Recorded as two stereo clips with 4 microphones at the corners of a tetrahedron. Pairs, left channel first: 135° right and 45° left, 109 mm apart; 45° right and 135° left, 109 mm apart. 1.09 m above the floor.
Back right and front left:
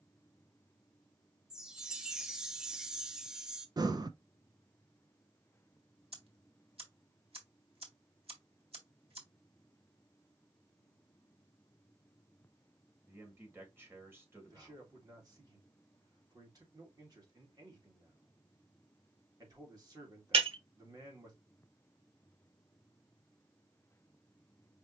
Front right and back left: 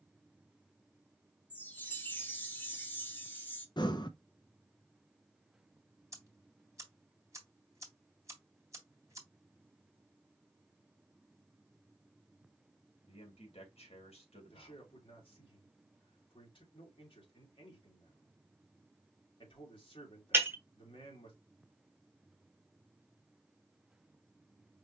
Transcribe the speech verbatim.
The empty deck chair stood about. The sheriff would not see him, for he took no interest in anything now, and told his servant that the man must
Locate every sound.
1.5 s a chime: 25° right, 0.7 m
3.8 s breathing: 5° right, 0.6 m
6.1 s ticking: 75° left, 1.7 m
13.1 s a man speaking: 25° right, 2 m
14.5 s a man speaking: 5° right, 2.5 m
20.3 s breaking glass: 65° left, 1.3 m